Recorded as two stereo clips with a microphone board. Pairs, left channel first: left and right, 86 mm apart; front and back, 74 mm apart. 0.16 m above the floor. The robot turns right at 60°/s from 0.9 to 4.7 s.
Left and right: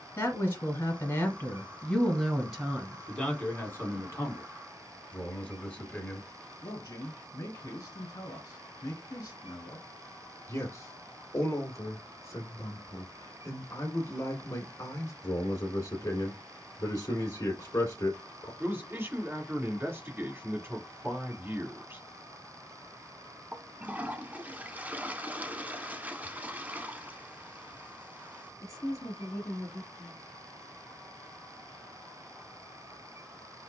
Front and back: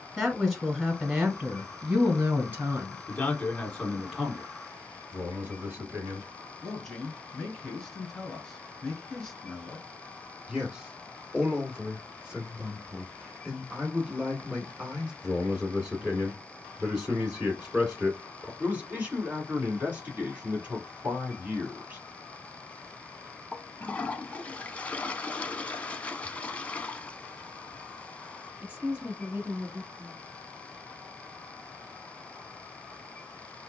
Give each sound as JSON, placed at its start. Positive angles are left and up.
{"t": 0.2, "sound": "a woman speaking", "azimuth_deg": 80, "distance_m": 1.1}
{"t": 3.1, "sound": "a man speaking", "azimuth_deg": 20, "distance_m": 1.5}
{"t": 5.1, "sound": "a man speaking", "azimuth_deg": 150, "distance_m": 1.7}
{"t": 6.6, "sound": "a man speaking", "azimuth_deg": 80, "distance_m": 1.8}
{"t": 10.5, "sound": "a man speaking", "azimuth_deg": 110, "distance_m": 1.7}
{"t": 15.2, "sound": "a man speaking", "azimuth_deg": 105, "distance_m": 1.7}
{"t": 18.6, "sound": "a man speaking", "azimuth_deg": -125, "distance_m": 1.7}
{"t": 23.5, "sound": "a toilet flushing", "azimuth_deg": -45, "distance_m": 0.6}
{"t": 28.6, "sound": "a woman speaking", "azimuth_deg": 115, "distance_m": 1.4}